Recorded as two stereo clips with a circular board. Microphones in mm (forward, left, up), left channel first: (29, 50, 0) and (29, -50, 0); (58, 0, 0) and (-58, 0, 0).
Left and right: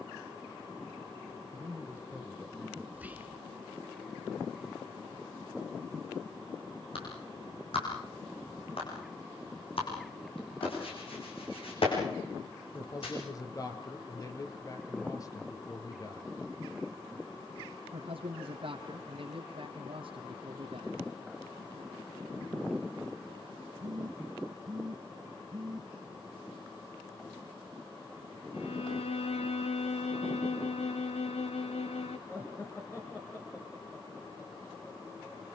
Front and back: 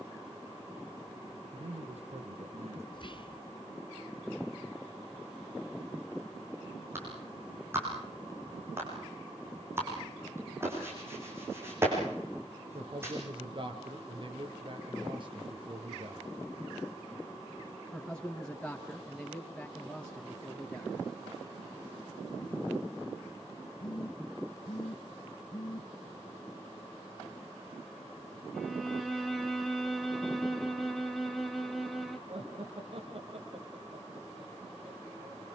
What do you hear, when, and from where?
1.5 s a man speaking: 175° left, 3 m
2.9 s whispering: 20° right, 1.8 m
7.0 s a clap: 110° left, 8 m
12.7 s a man speaking: 140° left, 4 m
17.9 s a man speaking: 80° right, 3.5 m
23.8 s a phone buzzing: 45° right, 0.8 m
28.5 s a violin: 90° left, 1.9 m
32.3 s laughter: 155° left, 2.5 m